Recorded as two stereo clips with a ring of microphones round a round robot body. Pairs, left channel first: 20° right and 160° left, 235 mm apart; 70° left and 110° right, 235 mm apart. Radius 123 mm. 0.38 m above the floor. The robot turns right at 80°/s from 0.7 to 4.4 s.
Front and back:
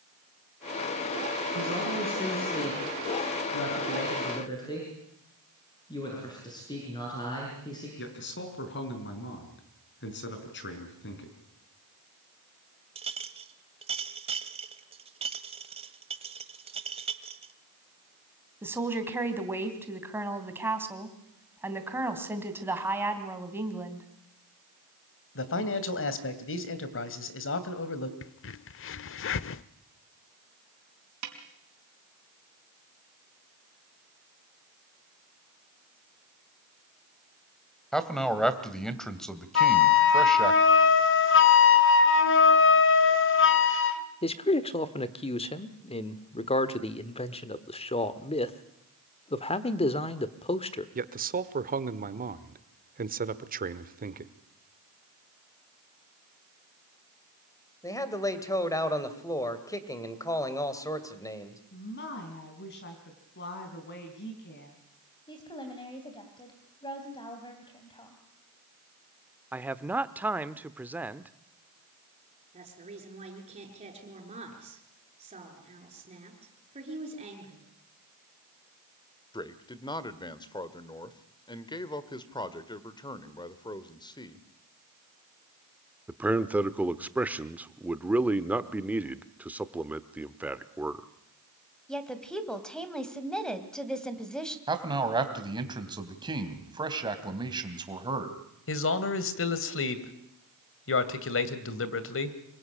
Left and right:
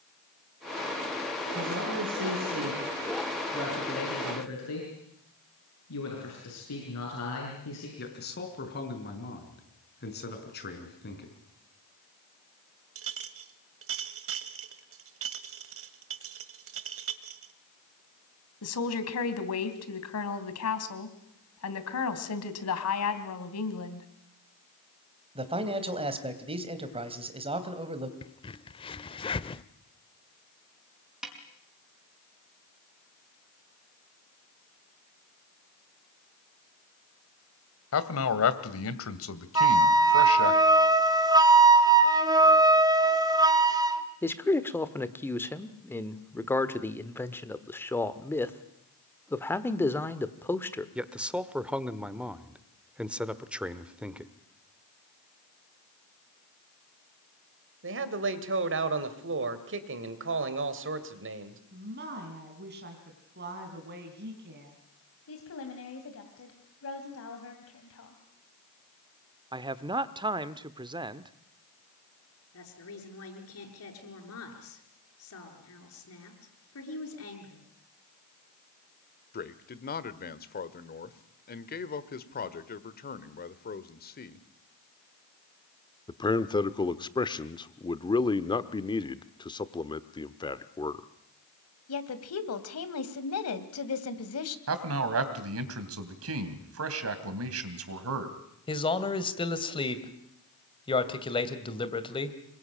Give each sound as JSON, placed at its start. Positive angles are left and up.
{"t": 1.6, "sound": "a man speaking", "azimuth_deg": 180, "distance_m": 7.0}
{"t": 8.0, "sound": "a man speaking", "azimuth_deg": 20, "distance_m": 5.0}
{"t": 12.9, "sound": "a clink", "azimuth_deg": -140, "distance_m": 1.4}
{"t": 18.6, "sound": "a woman speaking", "azimuth_deg": 75, "distance_m": 3.0}
{"t": 25.4, "sound": "a man speaking", "azimuth_deg": -50, "distance_m": 3.0}
{"t": 28.2, "sound": "a crack", "azimuth_deg": 0, "distance_m": 0.7}
{"t": 31.2, "sound": "a snare drum", "azimuth_deg": 160, "distance_m": 4.5}
{"t": 37.9, "sound": "a man speaking", "azimuth_deg": 65, "distance_m": 2.0}
{"t": 39.5, "sound": "a flute", "azimuth_deg": -40, "distance_m": 2.0}
{"t": 44.2, "sound": "a man speaking", "azimuth_deg": 0, "distance_m": 1.4}
{"t": 51.0, "sound": "a man speaking", "azimuth_deg": 165, "distance_m": 1.3}
{"t": 57.8, "sound": "a man speaking", "azimuth_deg": -95, "distance_m": 2.5}
{"t": 61.7, "sound": "a woman speaking", "azimuth_deg": -65, "distance_m": 3.5}
{"t": 65.3, "sound": "a woman speaking", "azimuth_deg": 45, "distance_m": 3.0}
{"t": 69.5, "sound": "a man speaking", "azimuth_deg": -135, "distance_m": 0.9}
{"t": 72.5, "sound": "a woman speaking", "azimuth_deg": 90, "distance_m": 7.0}
{"t": 79.3, "sound": "a man speaking", "azimuth_deg": 40, "distance_m": 1.5}
{"t": 86.1, "sound": "a man speaking", "azimuth_deg": 85, "distance_m": 1.0}
{"t": 91.9, "sound": "a woman speaking", "azimuth_deg": 65, "distance_m": 2.5}
{"t": 94.7, "sound": "a man speaking", "azimuth_deg": -130, "distance_m": 3.0}
{"t": 98.7, "sound": "a man speaking", "azimuth_deg": 0, "distance_m": 2.0}